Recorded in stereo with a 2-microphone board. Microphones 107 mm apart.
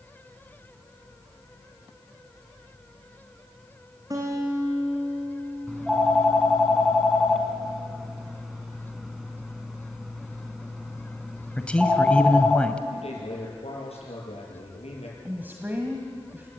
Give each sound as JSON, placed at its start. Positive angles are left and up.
{"t": 4.1, "sound": "a guitar", "side_deg": -35, "distance_m": 5.0}
{"t": 5.7, "sound": "a phone ringing", "side_deg": -5, "distance_m": 2.5}
{"t": 11.6, "sound": "a man speaking", "side_deg": 10, "distance_m": 1.6}
{"t": 12.9, "sound": "a man speaking", "side_deg": 70, "distance_m": 7.5}
{"t": 15.2, "sound": "a woman speaking", "side_deg": -15, "distance_m": 2.0}